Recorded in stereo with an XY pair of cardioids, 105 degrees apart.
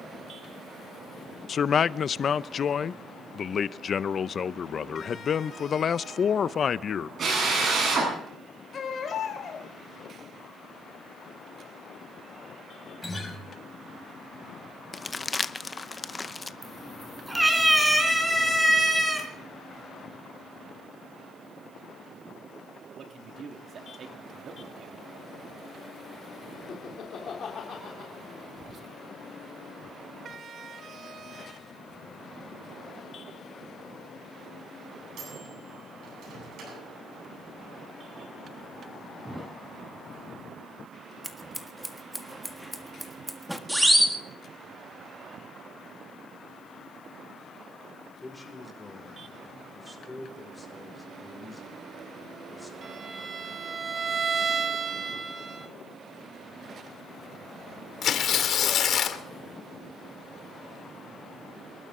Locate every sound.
1.5 s a man speaking: 45° left, 0.5 m
7.2 s a drill: 50° right, 8.5 m
8.7 s a baby crying: 45° left, 4 m
13.0 s a guitar: 10° left, 6 m
14.9 s crumpling: 25° left, 0.7 m
16.6 s a cat meowing: 5° right, 4 m
23.0 s a man speaking: 50° right, 2.5 m
26.7 s laughter: 55° left, 2.5 m
28.6 s whispering: 50° right, 2.5 m
35.2 s a microwave: 65° right, 8 m
39.2 s a thud: 10° right, 2.5 m
41.2 s scissors: 5° right, 1.4 m
43.7 s a siren: 5° right, 2.5 m
48.2 s a man speaking: 15° left, 5 m
52.8 s a violin: 40° right, 1.6 m
58.0 s tearing paper: 60° left, 1.6 m